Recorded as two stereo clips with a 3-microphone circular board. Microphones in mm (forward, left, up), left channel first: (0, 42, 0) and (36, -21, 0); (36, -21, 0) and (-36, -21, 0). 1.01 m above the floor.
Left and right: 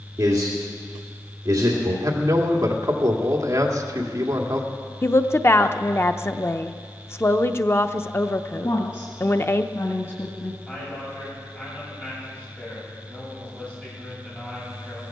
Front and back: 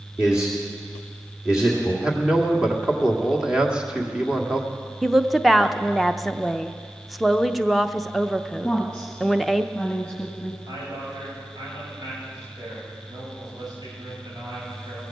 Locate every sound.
0.2 s a man speaking: 105° right, 2.5 m
2.0 s a man speaking: 100° right, 1.8 m
5.0 s a woman speaking: 90° left, 0.6 m
8.6 s a woman speaking: 85° left, 1.7 m
10.7 s a man speaking: 165° right, 7 m